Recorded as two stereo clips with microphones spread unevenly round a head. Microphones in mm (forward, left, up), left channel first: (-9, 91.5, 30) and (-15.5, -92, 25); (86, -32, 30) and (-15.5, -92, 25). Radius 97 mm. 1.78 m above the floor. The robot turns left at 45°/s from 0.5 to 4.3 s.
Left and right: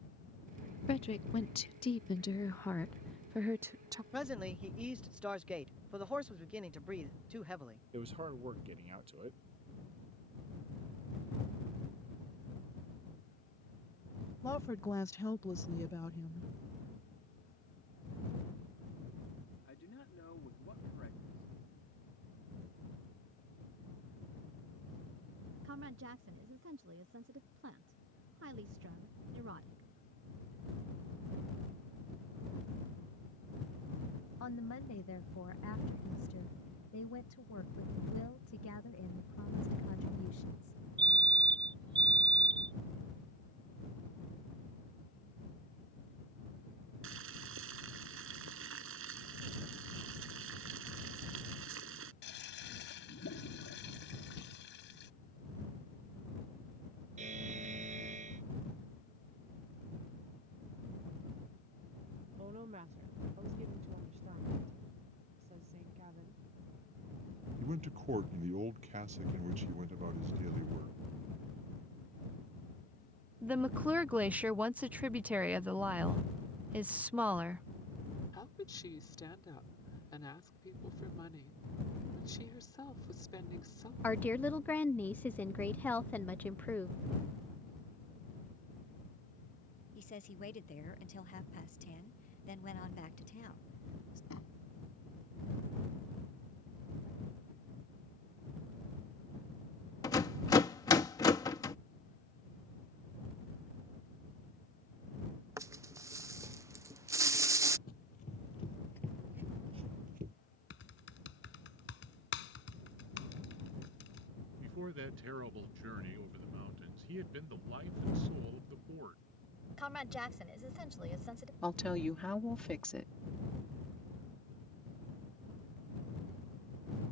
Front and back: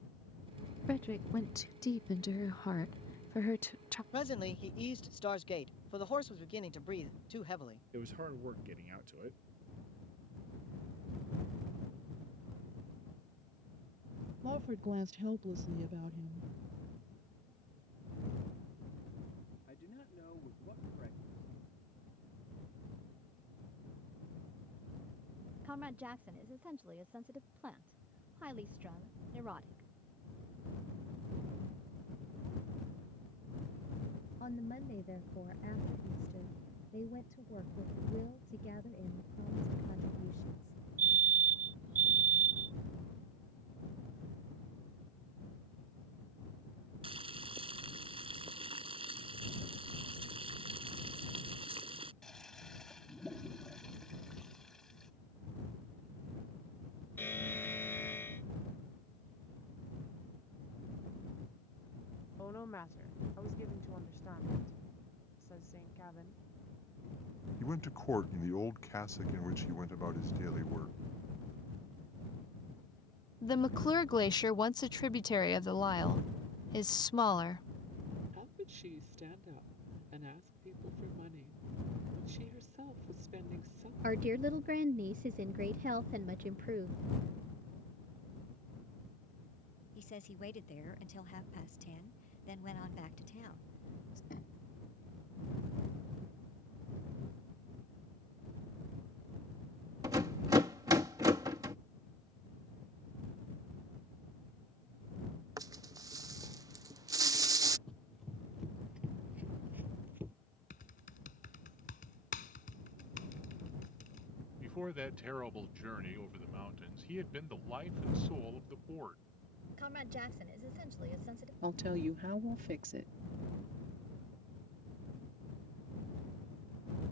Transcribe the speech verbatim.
Frederick went deep into her heart for her to... Presently, he eased at Star's gate, for the horse was beginning to breathe too heavily. It was hard work getting out to it. Lawford glanced helplessly about him. I do not know with what correctness. Comrade Jackson is essentially a sensitive plant, highly strung, neurotic. On the Monday, therefore, after Easter, they went to work with a will to gather in the promised contributions. Oh no, master. I was given to understand, says Saint Kavin. He went to court in the old cassock in which he went about his daily work. The McClure Glacier, once a tributary of the Lyell, is smaller. How could she stand up and ask people for money when she herself was spending so... Our dear little grandniece is in great health and much improved. He says he waited there until half past ten, then went on back to town. Before that terrible journey over the mountains, he had been the life and soul of the fort. Comrade Jackson is essentially a sensitive... I'll tell you how we'll fix it.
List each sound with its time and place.
0.9 s a woman speaking: 105° left; by 4.0 s 40° right
4.1 s a man speaking: straight ahead; by 7.8 s 5° right
7.9 s a man speaking: 155° right
14.4 s a woman speaking: 165° left
19.6 s a man speaking: 60° left
25.6 s a woman speaking: 70° right
34.4 s a woman speaking: 85° left
41.0 s a fire alarm: 160° right
47.0 s boiling: 110° right
52.2 s a toilet flushing: 120° left
57.2 s a buzzer: 40° right
62.4 s a woman speaking: 35° right
67.6 s a man speaking: 35° right
73.4 s a woman speaking: 10° right
78.3 s a woman speaking: 160° left
84.0 s a woman speaking: 170° left
90.0 s a woman speaking: 40° left
94.3 s knocking: 75° left
100.0 s a rattle: 150° left
105.6 s a rattle: 150° right
107.9 s running footsteps: 115° left; by 110.4 s 80° right
110.7 s typing on a keyboard: 60° left
114.6 s a man speaking: 70° right
119.8 s a woman speaking: straight behind
121.6 s a woman speaking: 175° left